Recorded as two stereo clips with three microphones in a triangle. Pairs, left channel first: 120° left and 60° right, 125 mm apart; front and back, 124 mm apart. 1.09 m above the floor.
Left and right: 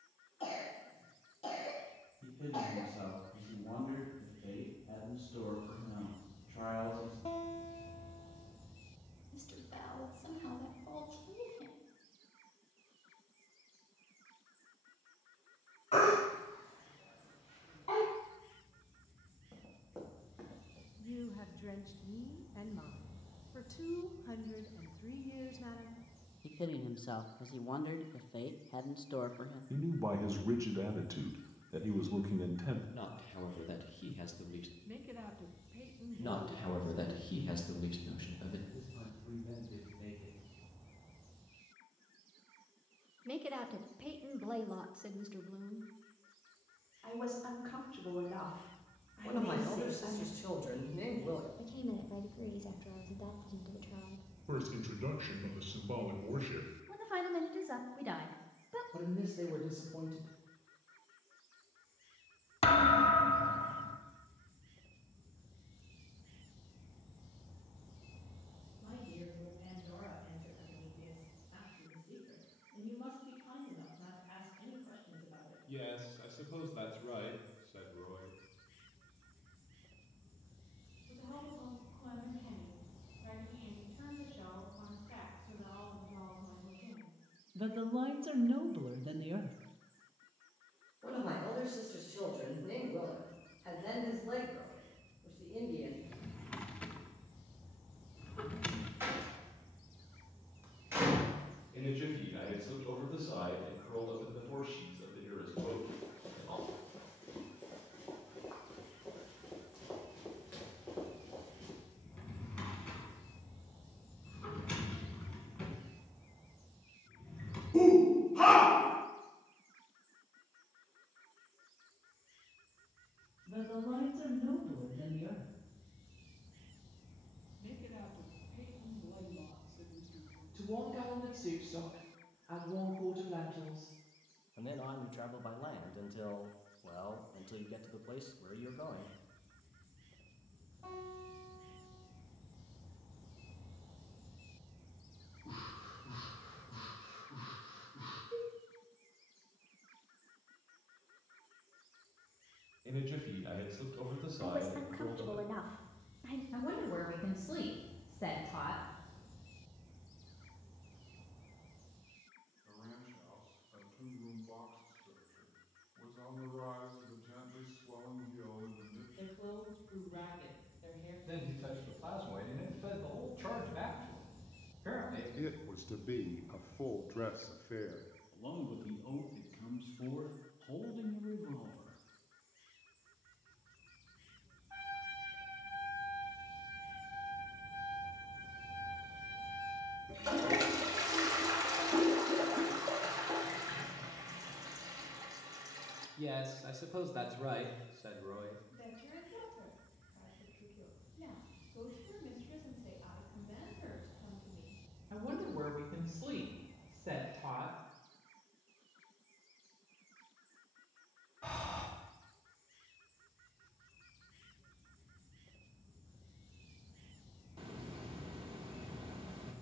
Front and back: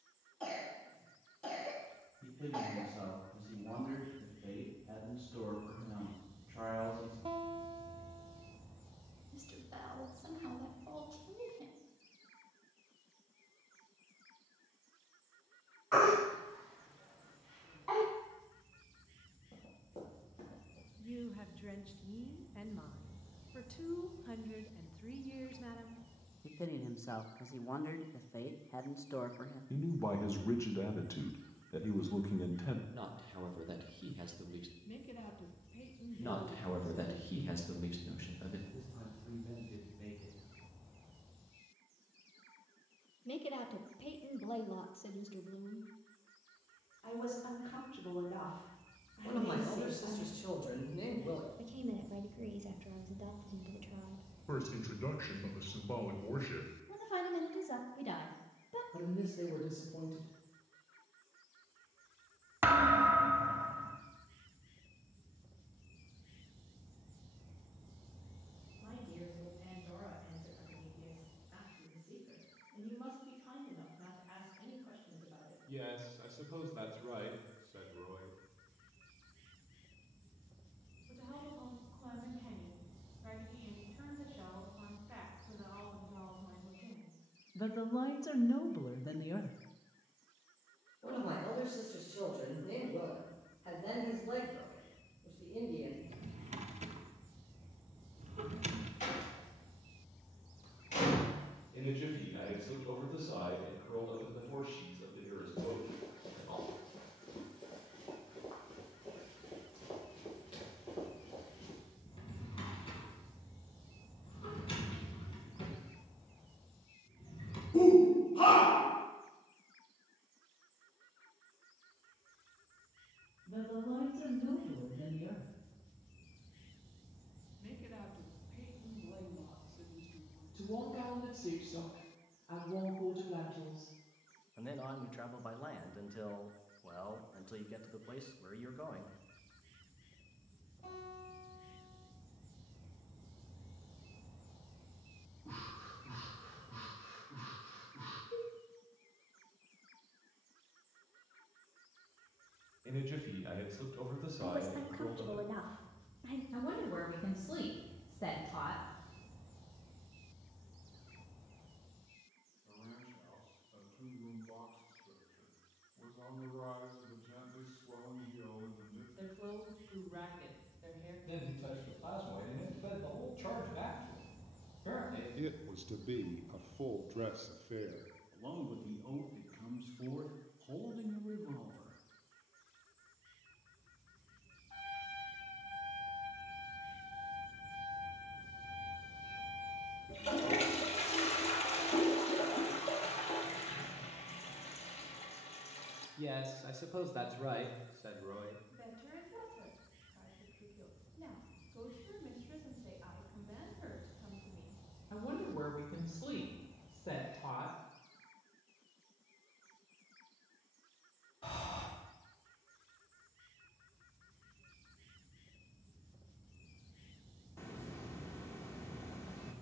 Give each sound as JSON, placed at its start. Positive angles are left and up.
{"t": 0.4, "sound": "a cough", "azimuth_deg": 80, "distance_m": 2.5}
{"t": 2.2, "sound": "a man speaking", "azimuth_deg": 110, "distance_m": 2.5}
{"t": 7.2, "sound": "a guitar", "azimuth_deg": 145, "distance_m": 0.6}
{"t": 9.3, "sound": "a woman speaking", "azimuth_deg": 125, "distance_m": 1.6}
{"t": 15.9, "sound": "a baby crying", "azimuth_deg": 90, "distance_m": 3.5}
{"t": 19.5, "sound": "running footsteps", "azimuth_deg": 25, "distance_m": 3.5}
{"t": 21.0, "sound": "a woman speaking", "azimuth_deg": 75, "distance_m": 0.7}
{"t": 26.4, "sound": "a man speaking", "azimuth_deg": 65, "distance_m": 0.5}
{"t": 29.7, "sound": "a man speaking", "azimuth_deg": -35, "distance_m": 0.7}
{"t": 32.9, "sound": "a man speaking", "azimuth_deg": 135, "distance_m": 0.8}
{"t": 34.9, "sound": "a woman speaking", "azimuth_deg": 15, "distance_m": 0.9}
{"t": 36.2, "sound": "a man speaking", "azimuth_deg": 70, "distance_m": 1.1}
{"t": 38.7, "sound": "a man speaking", "azimuth_deg": 85, "distance_m": 3.5}
{"t": 43.2, "sound": "a woman speaking", "azimuth_deg": 20, "distance_m": 0.6}
{"t": 47.0, "sound": "a woman speaking", "azimuth_deg": 35, "distance_m": 2.5}
{"t": 49.2, "sound": "a man speaking", "azimuth_deg": 50, "distance_m": 1.5}
{"t": 51.6, "sound": "a woman speaking", "azimuth_deg": 170, "distance_m": 0.8}
{"t": 54.5, "sound": "a man speaking", "azimuth_deg": -65, "distance_m": 1.0}
{"t": 56.9, "sound": "a woman speaking", "azimuth_deg": 15, "distance_m": 0.9}
{"t": 58.9, "sound": "a man speaking", "azimuth_deg": 15, "distance_m": 1.0}
{"t": 62.6, "sound": "a thud", "azimuth_deg": 115, "distance_m": 0.6}
{"t": 68.8, "sound": "a woman speaking", "azimuth_deg": 90, "distance_m": 2.0}
{"t": 75.7, "sound": "a man speaking", "azimuth_deg": 120, "distance_m": 1.1}
{"t": 81.1, "sound": "a woman speaking", "azimuth_deg": 105, "distance_m": 3.0}
{"t": 87.5, "sound": "a woman speaking", "azimuth_deg": -50, "distance_m": 0.6}
{"t": 91.0, "sound": "a man speaking", "azimuth_deg": 30, "distance_m": 3.5}
{"t": 96.0, "sound": "a drawer", "azimuth_deg": -160, "distance_m": 0.5}
{"t": 99.0, "sound": "a door slam", "azimuth_deg": 10, "distance_m": 1.5}
{"t": 101.7, "sound": "a man speaking", "azimuth_deg": 35, "distance_m": 4.0}
{"t": 105.6, "sound": "running footsteps", "azimuth_deg": 40, "distance_m": 1.5}
{"t": 112.1, "sound": "a drawer", "azimuth_deg": 40, "distance_m": 2.5}
{"t": 117.7, "sound": "a shout", "azimuth_deg": 35, "distance_m": 0.6}
{"t": 123.5, "sound": "a woman speaking", "azimuth_deg": -10, "distance_m": 2.5}
{"t": 127.6, "sound": "a woman speaking", "azimuth_deg": 95, "distance_m": 1.8}
{"t": 130.5, "sound": "a woman speaking", "azimuth_deg": 40, "distance_m": 1.5}
{"t": 134.6, "sound": "a man speaking", "azimuth_deg": 80, "distance_m": 0.8}
{"t": 140.8, "sound": "a guitar", "azimuth_deg": 10, "distance_m": 3.5}
{"t": 145.4, "sound": "breathing", "azimuth_deg": 75, "distance_m": 1.8}
{"t": 148.3, "sound": "a cowbell", "azimuth_deg": 40, "distance_m": 4.0}
{"t": 152.8, "sound": "a man speaking", "azimuth_deg": -115, "distance_m": 1.2}
{"t": 154.4, "sound": "a woman speaking", "azimuth_deg": -135, "distance_m": 0.6}
{"t": 156.5, "sound": "a woman speaking", "azimuth_deg": 55, "distance_m": 1.1}
{"t": 162.7, "sound": "a man speaking", "azimuth_deg": 25, "distance_m": 4.0}
{"t": 169.2, "sound": "a woman speaking", "azimuth_deg": 110, "distance_m": 2.0}
{"t": 171.2, "sound": "a man speaking", "azimuth_deg": 10, "distance_m": 4.0}
{"t": 175.4, "sound": "a man speaking", "azimuth_deg": -175, "distance_m": 0.5}
{"t": 178.3, "sound": "a man speaking", "azimuth_deg": 120, "distance_m": 0.9}
{"t": 184.7, "sound": "a trumpet", "azimuth_deg": 5, "distance_m": 2.5}
{"t": 190.1, "sound": "a toilet flushing", "azimuth_deg": -5, "distance_m": 0.7}
{"t": 196.2, "sound": "a man speaking", "azimuth_deg": -120, "distance_m": 0.8}
{"t": 198.7, "sound": "a woman speaking", "azimuth_deg": 115, "distance_m": 2.5}
{"t": 205.1, "sound": "a woman speaking", "azimuth_deg": -35, "distance_m": 1.1}
{"t": 211.4, "sound": "breathing", "azimuth_deg": 40, "distance_m": 1.0}
{"t": 217.6, "sound": "a hiss", "azimuth_deg": -60, "distance_m": 0.8}